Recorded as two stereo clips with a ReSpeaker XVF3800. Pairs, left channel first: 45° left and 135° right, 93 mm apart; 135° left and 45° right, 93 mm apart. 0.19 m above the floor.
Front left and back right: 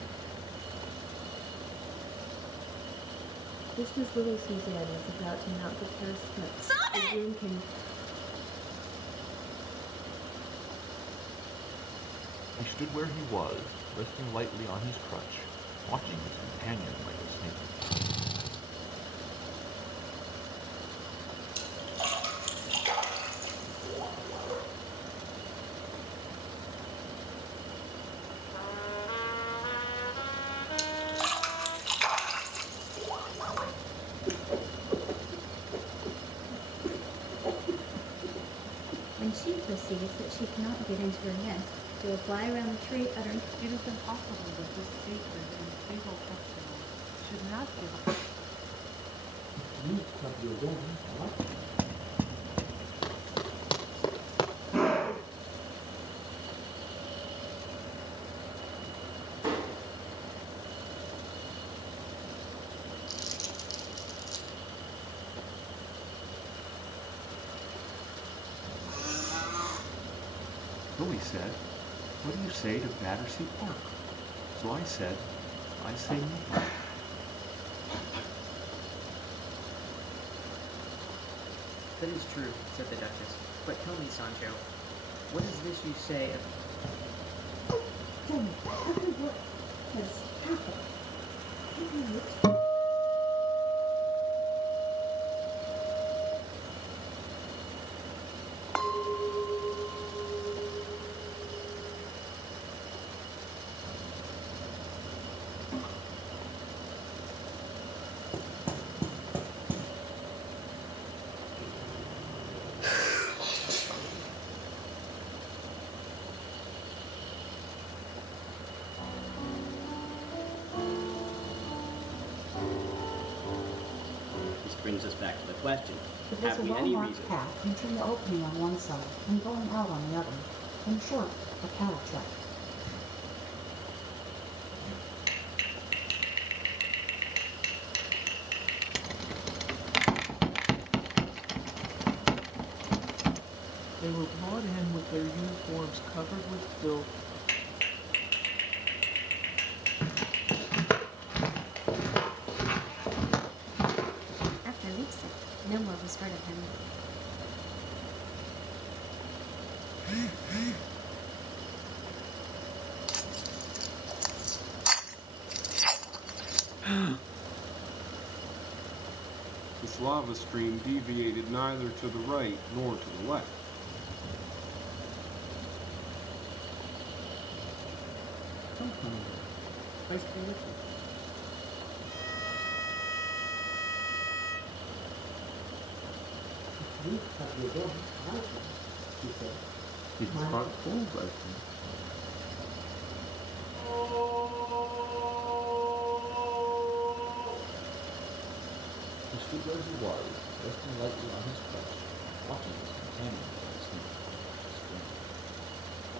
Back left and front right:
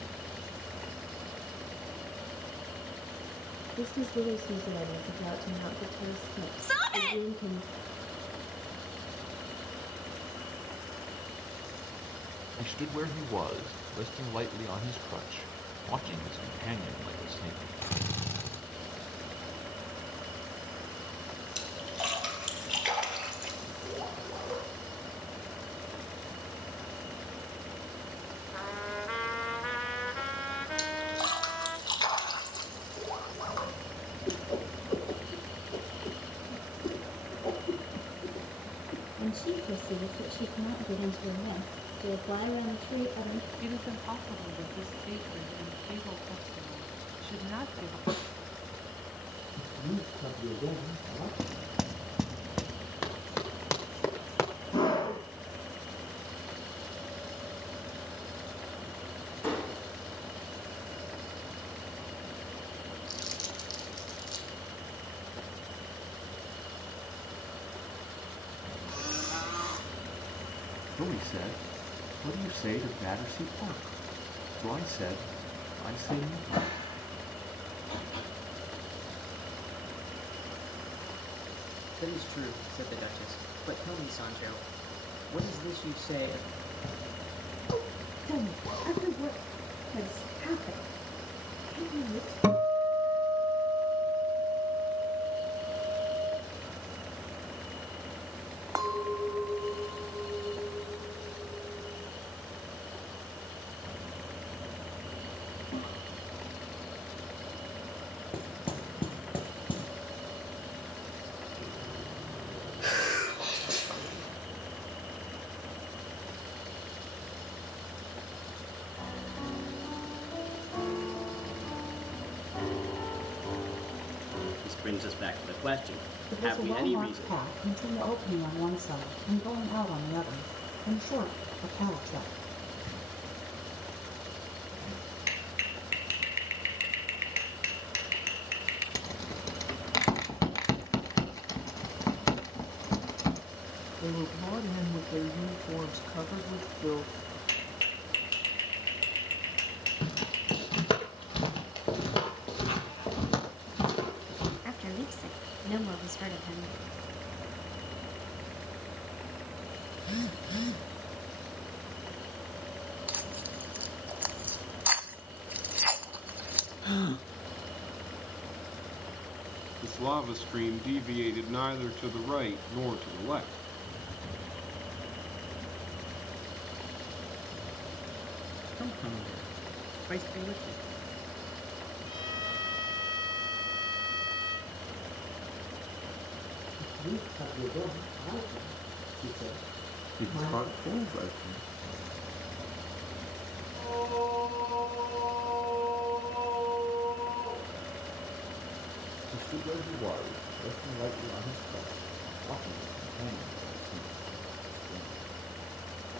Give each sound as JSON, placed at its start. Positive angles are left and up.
{"t": 3.8, "sound": "a woman speaking", "azimuth_deg": 115, "distance_m": 1.8}
{"t": 6.6, "sound": "a shout", "azimuth_deg": -145, "distance_m": 1.8}
{"t": 12.6, "sound": "a man speaking", "azimuth_deg": 15, "distance_m": 1.1}
{"t": 17.8, "sound": "a drill", "azimuth_deg": 70, "distance_m": 2.0}
{"t": 21.6, "sound": "a splash", "azimuth_deg": -130, "distance_m": 4.0}
{"t": 28.5, "sound": "a trumpet", "azimuth_deg": 50, "distance_m": 1.5}
{"t": 30.8, "sound": "a splash", "azimuth_deg": 130, "distance_m": 1.8}
{"t": 34.3, "sound": "a whoosh", "azimuth_deg": 165, "distance_m": 2.0}
{"t": 39.2, "sound": "a woman speaking", "azimuth_deg": 140, "distance_m": 4.5}
{"t": 43.6, "sound": "a woman speaking", "azimuth_deg": -110, "distance_m": 1.0}
{"t": 48.1, "sound": "a snare drum", "azimuth_deg": 170, "distance_m": 5.5}
{"t": 49.6, "sound": "a man speaking", "azimuth_deg": -170, "distance_m": 6.5}
{"t": 51.4, "sound": "knocking", "azimuth_deg": -120, "distance_m": 0.7}
{"t": 53.0, "sound": "running footsteps", "azimuth_deg": 75, "distance_m": 5.5}
{"t": 54.7, "sound": "a scream", "azimuth_deg": 130, "distance_m": 1.6}
{"t": 59.4, "sound": "a door slam", "azimuth_deg": -160, "distance_m": 10.0}
{"t": 63.1, "sound": "crumpling", "azimuth_deg": 95, "distance_m": 2.5}
{"t": 68.9, "sound": "a squeak", "azimuth_deg": -145, "distance_m": 5.5}
{"t": 71.0, "sound": "a man speaking", "azimuth_deg": 120, "distance_m": 1.7}
{"t": 76.1, "sound": "a cupboard door", "azimuth_deg": 100, "distance_m": 6.0}
{"t": 82.0, "sound": "a man speaking", "azimuth_deg": 105, "distance_m": 3.0}
{"t": 85.4, "sound": "a pop", "azimuth_deg": 115, "distance_m": 2.5}
{"t": 88.2, "sound": "a woman speaking", "azimuth_deg": 60, "distance_m": 3.5}
{"t": 92.4, "sound": "a guitar", "azimuth_deg": 15, "distance_m": 0.9}
{"t": 98.8, "sound": "a clink", "azimuth_deg": -35, "distance_m": 1.1}
{"t": 105.7, "sound": "a toilet flushing", "azimuth_deg": 140, "distance_m": 7.0}
{"t": 108.3, "sound": "knocking", "azimuth_deg": 155, "distance_m": 4.0}
{"t": 111.6, "sound": "breathing", "azimuth_deg": -140, "distance_m": 9.0}
{"t": 113.2, "sound": "a sneeze", "azimuth_deg": -125, "distance_m": 7.5}
{"t": 119.0, "sound": "a piano", "azimuth_deg": 65, "distance_m": 5.5}
{"t": 124.6, "sound": "a man speaking", "azimuth_deg": -135, "distance_m": 2.0}
{"t": 126.3, "sound": "a woman speaking", "azimuth_deg": 110, "distance_m": 6.5}
{"t": 132.8, "sound": "a squeak", "azimuth_deg": -125, "distance_m": 9.0}
{"t": 135.3, "sound": "a clap", "azimuth_deg": -105, "distance_m": 3.0}
{"t": 138.9, "sound": "a rattle", "azimuth_deg": 140, "distance_m": 1.4}
{"t": 144.0, "sound": "a woman speaking", "azimuth_deg": 110, "distance_m": 1.3}
{"t": 147.5, "sound": "a clap", "azimuth_deg": 105, "distance_m": 4.0}
{"t": 150.0, "sound": "footsteps", "azimuth_deg": 115, "distance_m": 2.0}
{"t": 154.7, "sound": "a woman speaking", "azimuth_deg": -145, "distance_m": 1.4}
{"t": 159.9, "sound": "a phone buzzing", "azimuth_deg": 110, "distance_m": 2.0}
{"t": 163.1, "sound": "tearing paper", "azimuth_deg": -75, "distance_m": 0.8}
{"t": 166.8, "sound": "a gasp", "azimuth_deg": 115, "distance_m": 0.7}
{"t": 169.8, "sound": "a man speaking", "azimuth_deg": -120, "distance_m": 1.3}
{"t": 173.8, "sound": "a rattle", "azimuth_deg": 105, "distance_m": 7.5}
{"t": 178.8, "sound": "a man speaking", "azimuth_deg": 55, "distance_m": 3.5}
{"t": 182.1, "sound": "a violin", "azimuth_deg": 105, "distance_m": 1.8}
{"t": 186.8, "sound": "a man speaking", "azimuth_deg": -155, "distance_m": 9.5}
{"t": 190.2, "sound": "a man speaking", "azimuth_deg": 90, "distance_m": 1.6}
{"t": 193.7, "sound": "singing", "azimuth_deg": -140, "distance_m": 9.5}
{"t": 199.3, "sound": "a man speaking", "azimuth_deg": -110, "distance_m": 6.0}